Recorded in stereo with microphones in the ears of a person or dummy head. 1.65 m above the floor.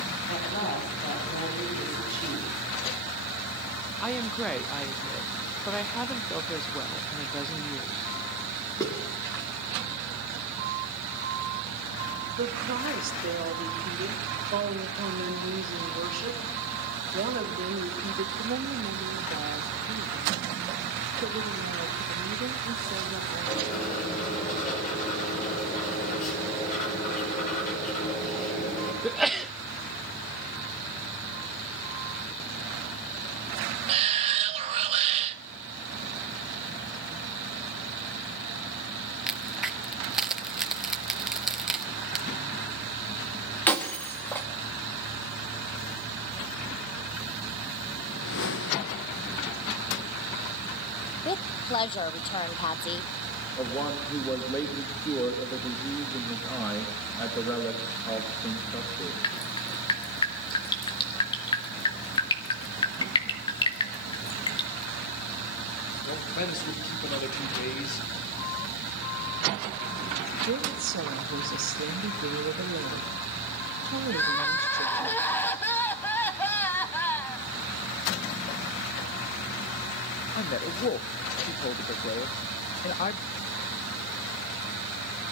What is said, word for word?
At last, that wonder is achieved. I am gray, I admit, but I haven't felt as well in a dozen years. The Christ, they all repeated, falling upon their knees in worship. One of them repeated, remember me when you guys put it in the meter and said that pleasure returned Patsy. Of one who was lately cured of a disease in his eye at the relic of Saint Cuthbert. Don't Venice will keep another two days. David saw was a slender girl of eleven, taller than most children. I met a wolf, she told the bricklayer, and I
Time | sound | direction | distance
0.3 | a woman speaking | 50° left (ahead or behind) | 10 m
4.0 | a woman speaking | centre (ahead or behind) | 0.6 m
8.8 | a splash | 15° left (ahead or behind) | 5 m
12.4 | a woman speaking | 45° right (ahead or behind) | 3.5 m
18.4 | a woman speaking | 50° right (ahead or behind) | 3 m
23.5 | writing | 45° left (ahead or behind) | 6 m
29.0 | a sneeze | centre (ahead or behind) | 0.6 m
33.9 | a shout | 35° right (ahead or behind) | 1.8 m
39.3 | a crack | 5° right (ahead or behind) | 1.2 m
43.7 | breaking glass | 10° left (ahead or behind) | 1.7 m
48.0 | a whoosh | 65° left (ahead or behind) | 1.2 m
51.2 | a woman speaking | 25° left (ahead or behind) | 0.6 m
53.6 | a man speaking | 15° left (ahead or behind) | 3 m
59.2 | dripping | 25° left (ahead or behind) | 1.9 m
66.0 | a man speaking | 50° left (ahead or behind) | 2.5 m
70.5 | a woman speaking | 70° right (ahead or behind) | 2.5 m
74.1 | crying | 10° left (ahead or behind) | 1.1 m
80.3 | a man speaking | 45° left (ahead or behind) | 0.5 m